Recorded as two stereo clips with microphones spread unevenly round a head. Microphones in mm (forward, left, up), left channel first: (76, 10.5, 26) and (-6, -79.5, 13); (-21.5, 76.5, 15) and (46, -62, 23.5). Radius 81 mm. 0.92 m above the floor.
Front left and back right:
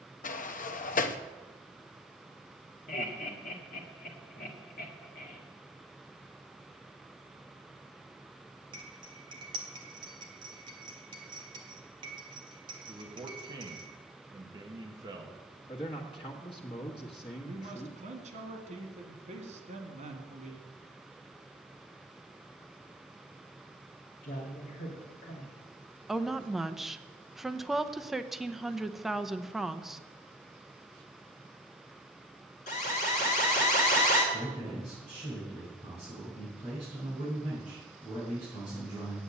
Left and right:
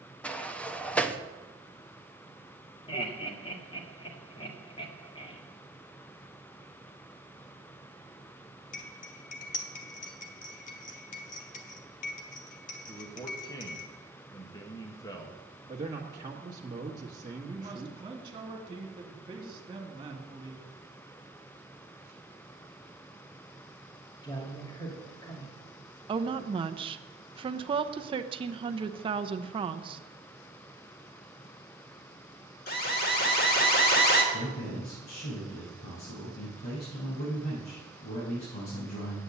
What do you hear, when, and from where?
0.2 s a sliding door: 35° left, 0.7 m
2.9 s laughter: 60° left, 1.8 m
8.7 s cutlery clinking: 160° left, 1.2 m
12.9 s a man speaking: 175° left, 1.3 m
15.7 s a man speaking: straight ahead, 1.4 m
17.4 s a man speaking: 125° right, 2 m
24.2 s a man speaking: 55° left, 2 m
26.1 s a woman speaking: 60° right, 0.7 m
32.7 s an alarm: 95° left, 2.5 m
34.3 s a man speaking: 150° left, 7 m